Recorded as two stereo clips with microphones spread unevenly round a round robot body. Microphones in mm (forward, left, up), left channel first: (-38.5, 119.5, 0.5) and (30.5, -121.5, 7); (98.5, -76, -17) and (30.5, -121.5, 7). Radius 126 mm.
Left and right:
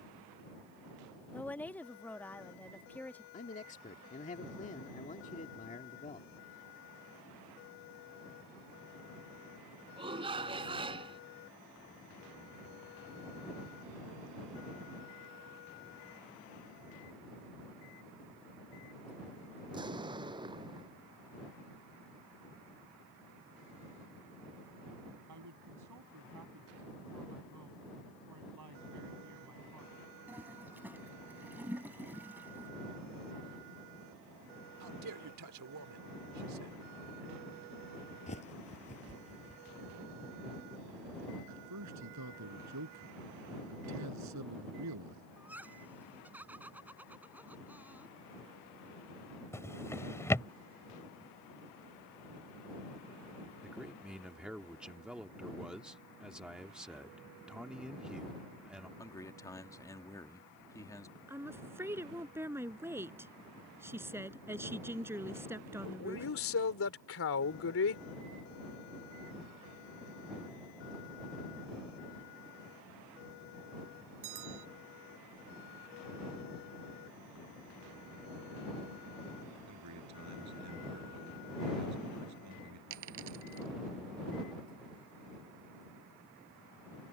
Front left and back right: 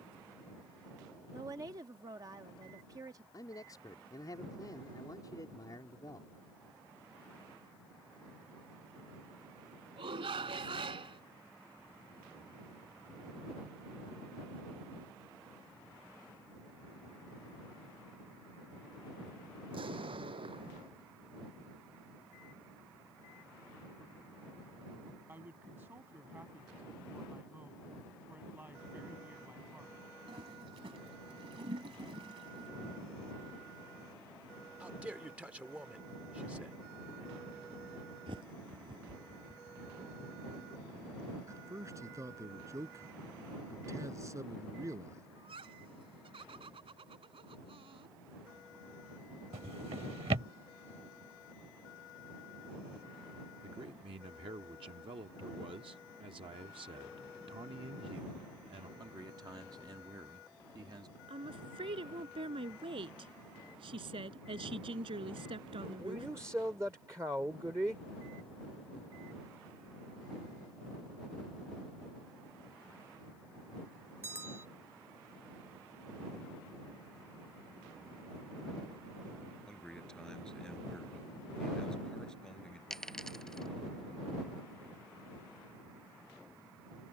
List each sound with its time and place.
1.3 s a woman speaking: straight behind
3.3 s a man speaking: 50° left
10.0 s a shout: 145° right
19.7 s an explosion: 145° right
25.3 s a woman speaking: 80° right
30.3 s a toilet flushing: 155° right
34.8 s a man speaking: 65° right
38.3 s a bird: 170° left
41.5 s a man speaking: 95° right
45.4 s laughter: 160° right
49.5 s a drawer: 175° right
53.6 s a man speaking: 160° right
59.0 s a man speaking: 170° left
61.3 s a woman speaking: 155° right
65.8 s a man speaking: 135° left
74.2 s a bell: 85° right
79.7 s a man speaking: 50° right
82.9 s a dropped coin: 50° right